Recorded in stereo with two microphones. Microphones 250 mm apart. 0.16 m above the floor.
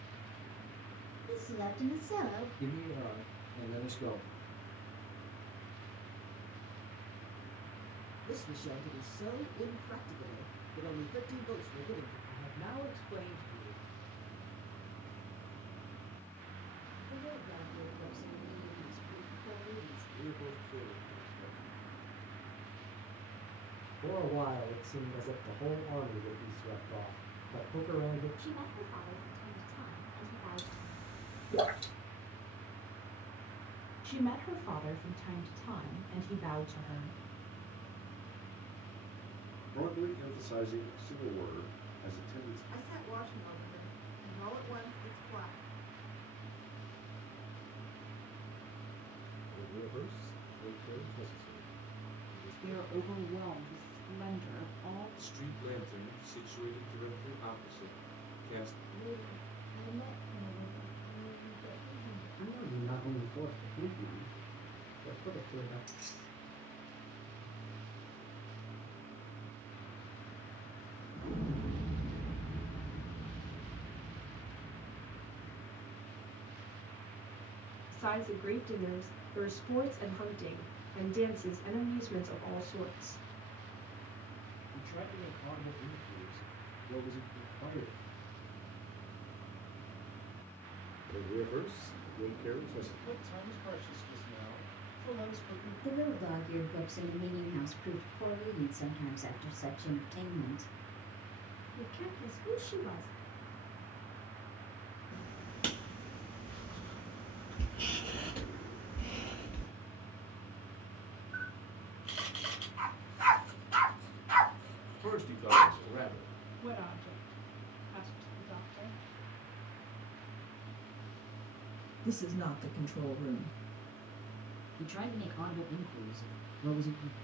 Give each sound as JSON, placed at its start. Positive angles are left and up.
{"t": 1.3, "sound": "a woman speaking", "side_deg": 35, "distance_m": 1.2}
{"t": 2.6, "sound": "a man speaking", "side_deg": 35, "distance_m": 1.2}
{"t": 8.3, "sound": "a man speaking", "side_deg": 5, "distance_m": 1.4}
{"t": 12.3, "sound": "a man speaking", "side_deg": 35, "distance_m": 1.7}
{"t": 17.1, "sound": "a woman speaking", "side_deg": 35, "distance_m": 2.0}
{"t": 20.1, "sound": "a man speaking", "side_deg": 30, "distance_m": 1.7}
{"t": 24.0, "sound": "a man speaking", "side_deg": 20, "distance_m": 1.3}
{"t": 28.4, "sound": "a woman speaking", "side_deg": -10, "distance_m": 1.4}
{"t": 30.6, "sound": "a pop", "side_deg": 20, "distance_m": 1.3}
{"t": 34.0, "sound": "a woman speaking", "side_deg": 10, "distance_m": 1.3}
{"t": 39.7, "sound": "a man speaking", "side_deg": 45, "distance_m": 2.0}
{"t": 42.7, "sound": "a woman speaking", "side_deg": 20, "distance_m": 1.2}
{"t": 49.5, "sound": "a man speaking", "side_deg": -25, "distance_m": 1.3}
{"t": 52.6, "sound": "a woman speaking", "side_deg": -5, "distance_m": 1.9}
{"t": 55.2, "sound": "a man speaking", "side_deg": 20, "distance_m": 1.9}
{"t": 58.9, "sound": "a woman speaking", "side_deg": 40, "distance_m": 1.4}
{"t": 62.4, "sound": "a man speaking", "side_deg": 35, "distance_m": 1.5}
{"t": 65.9, "sound": "keys jangling", "side_deg": 50, "distance_m": 1.6}
{"t": 71.2, "sound": "an explosion", "side_deg": 35, "distance_m": 1.3}
{"t": 77.9, "sound": "a woman speaking", "side_deg": 10, "distance_m": 1.4}
{"t": 84.7, "sound": "a man speaking", "side_deg": 25, "distance_m": 1.4}
{"t": 91.1, "sound": "a man speaking", "side_deg": 30, "distance_m": 1.9}
{"t": 93.0, "sound": "a man speaking", "side_deg": 15, "distance_m": 2.0}
{"t": 95.8, "sound": "a woman speaking", "side_deg": 25, "distance_m": 1.2}
{"t": 101.8, "sound": "a woman speaking", "side_deg": 30, "distance_m": 1.9}
{"t": 105.1, "sound": "writing", "side_deg": 10, "distance_m": 1.4}
{"t": 111.3, "sound": "a camera shutter", "side_deg": 65, "distance_m": 1.3}
{"t": 112.8, "sound": "a dog barking", "side_deg": 35, "distance_m": 1.9}
{"t": 115.0, "sound": "a man speaking", "side_deg": 20, "distance_m": 1.4}
{"t": 116.6, "sound": "a woman speaking", "side_deg": -20, "distance_m": 1.4}
{"t": 122.0, "sound": "a woman speaking", "side_deg": 30, "distance_m": 1.4}
{"t": 124.8, "sound": "a man speaking", "side_deg": 0, "distance_m": 1.3}